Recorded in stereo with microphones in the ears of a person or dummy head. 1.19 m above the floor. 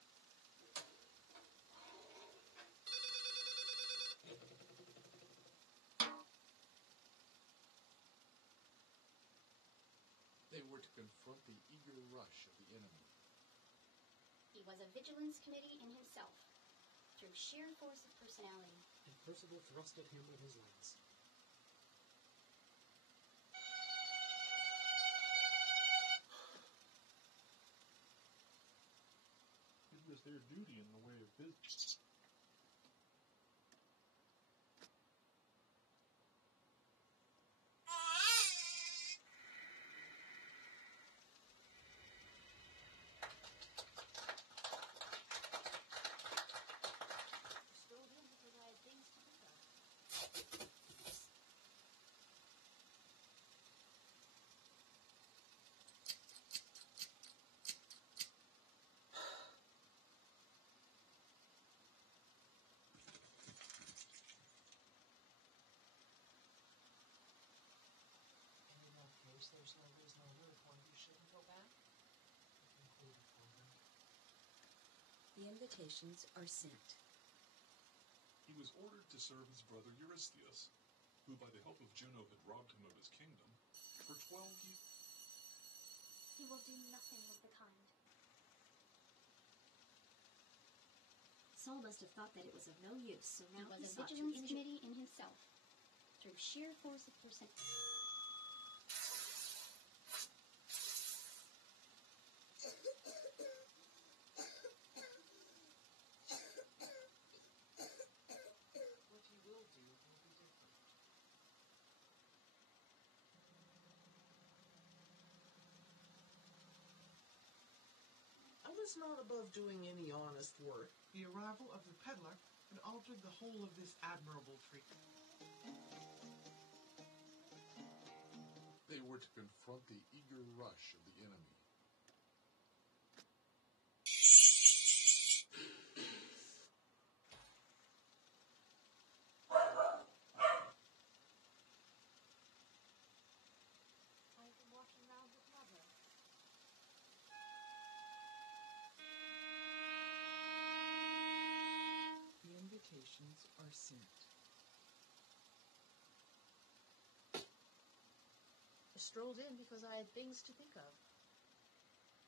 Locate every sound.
0.6 s keys jangling: 65° right (ahead or behind), 1.6 m; by 2.7 s centre (ahead or behind), 1.5 m
2.9 s a ringtone: 40° right (ahead or behind), 2 m
4.2 s cutlery clinking: 60° left (ahead or behind), 0.7 m
6.0 s a snare drum: 45° right (ahead or behind), 1.1 m
10.5 s a man speaking: 25° right (ahead or behind), 0.8 m
14.5 s a woman speaking: 30° right (ahead or behind), 2 m
19.1 s a man speaking: 60° right (ahead or behind), 1.3 m
23.5 s a violin: 25° right (ahead or behind), 0.6 m
26.3 s breathing: 70° right (ahead or behind), 1.2 m
29.9 s a man speaking: 10° left (ahead or behind), 1.1 m
31.6 s a bird: 25° right (ahead or behind), 2 m
37.9 s a baby crying: 45° right (ahead or behind), 1.6 m
39.2 s breathing: 35° right (ahead or behind), 1.9 m
43.2 s a clap: 20° right (ahead or behind), 2 m
47.7 s a woman speaking: 20° right (ahead or behind), 1.3 m
50.1 s tape being pulled: 25° right (ahead or behind), 2.5 m
55.9 s scissors: 80° right, 0.9 m
59.1 s breathing: 40° right (ahead or behind), 2 m
62.9 s crumpling: 55° right (ahead or behind), 0.7 m
68.7 s a woman speaking: 50° right (ahead or behind), 2 m
75.4 s a woman speaking: 55° right (ahead or behind), 0.9 m
78.5 s a man speaking: 40° right (ahead or behind), 1.5 m
83.7 s a bell: 10° right (ahead or behind), 1.2 m
86.4 s a woman speaking: 25° right (ahead or behind), 1.4 m
91.6 s a woman speaking: 15° right (ahead or behind), 2.5 m
93.6 s a woman speaking: 30° left (ahead or behind), 0.6 m
97.6 s a bell: 60° right (ahead or behind), 1.1 m
98.9 s tearing paper: 60° right (ahead or behind), 1.5 m
102.6 s a cough: 75° left (ahead or behind), 0.8 m
109.1 s a woman speaking: 20° right (ahead or behind), 2 m
113.3 s typing on a keyboard: 20° right (ahead or behind), 1.8 m
118.6 s a woman speaking: 55° left (ahead or behind), 1.0 m
121.1 s a woman speaking: 5° right (ahead or behind), 1.7 m
124.9 s a guitar: centre (ahead or behind), 0.7 m
128.9 s a man speaking: 20° left (ahead or behind), 0.7 m
134.1 s a drill: 25° right (ahead or behind), 1.1 m
135.5 s throat clearing: 50° left (ahead or behind), 0.7 m
137.3 s a gunshot: 20° right (ahead or behind), 2.5 m
139.5 s a shout: 40° right (ahead or behind), 1.5 m
144.4 s a woman speaking: 10° right (ahead or behind), 1.4 m
147.3 s a flute: 5° right (ahead or behind), 0.6 m
149.0 s a violin: 45° right (ahead or behind), 0.5 m
152.4 s a woman speaking: 55° right (ahead or behind), 0.6 m
157.3 s a thud: 15° right (ahead or behind), 1.5 m
158.9 s a woman speaking: 20° left (ahead or behind), 0.6 m